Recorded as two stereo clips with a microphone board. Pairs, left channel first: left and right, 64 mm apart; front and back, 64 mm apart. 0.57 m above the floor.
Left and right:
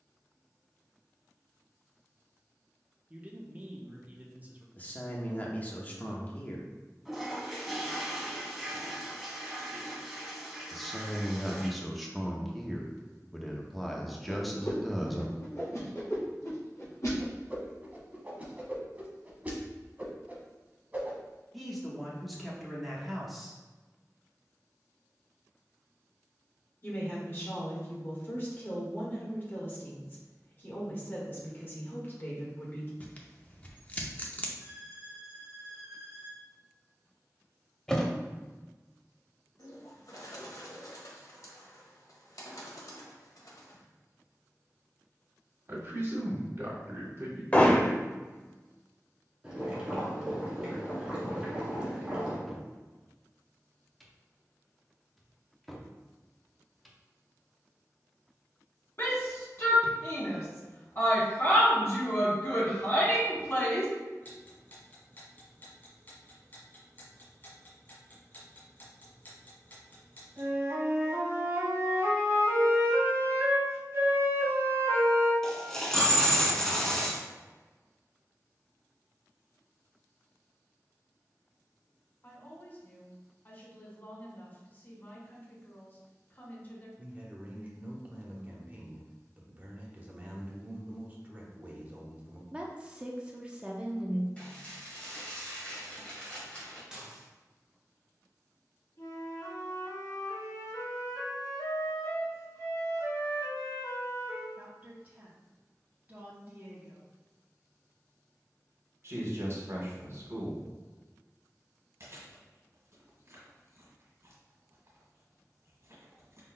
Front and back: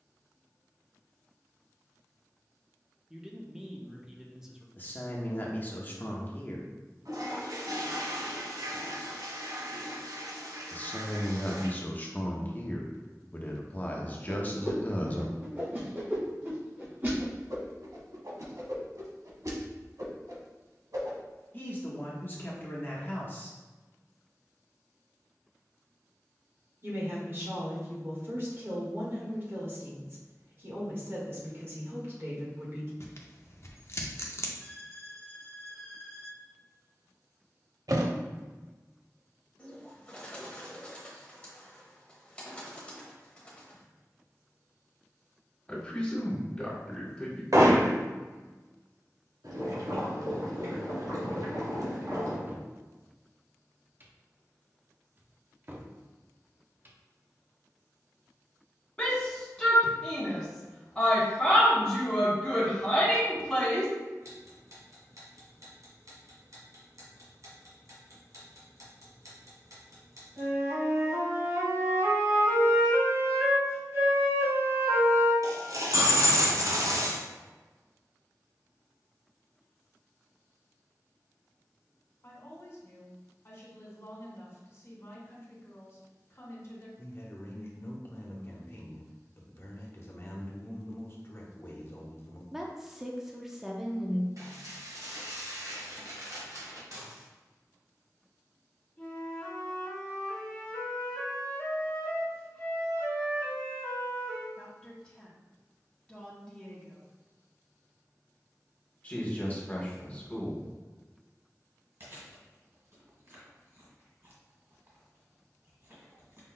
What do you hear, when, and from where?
3.1 s a man speaking: 110° right, 0.7 m
4.8 s a man speaking: 40° left, 0.8 m
7.0 s a toilet flushing: straight behind, 1.0 m
10.7 s a man speaking: straight ahead, 0.6 m
14.3 s a whoosh: 125° left, 2 m
17.2 s a whoosh: 155° right, 1.1 m
21.5 s a man speaking: straight ahead, 1.1 m
26.8 s a woman speaking: 140° left, 1.6 m
33.0 s tearing paper: 30° left, 0.6 m
34.6 s a violin: 80° right, 1.2 m
37.9 s a thud: 170° left, 0.6 m
39.6 s a bird: 70° left, 1.1 m
45.7 s a man speaking: 70° right, 1.8 m
47.5 s hammering: 155° left, 0.8 m
49.4 s boiling: 165° right, 1.9 m
52.5 s a cupboard door: 175° left, 0.6 m
59.0 s a shout: 70° left, 1.1 m
64.2 s ticking: 150° left, 1.7 m
70.4 s a flute: 135° right, 1.7 m
75.4 s a dropped coin: 170° left, 1.0 m
82.2 s a woman speaking: 40° left, 2 m
87.0 s a man speaking: 35° right, 1.0 m
92.5 s a woman speaking: 110° right, 0.6 m
94.4 s dishes clattering: 160° left, 1.8 m
96.9 s dishes clattering: 170° right, 1.4 m
99.0 s a flute: 75° left, 1.5 m
104.6 s a woman speaking: 65° right, 0.8 m
109.0 s a man speaking: 60° right, 1.4 m
112.0 s chewing: 130° right, 1.7 m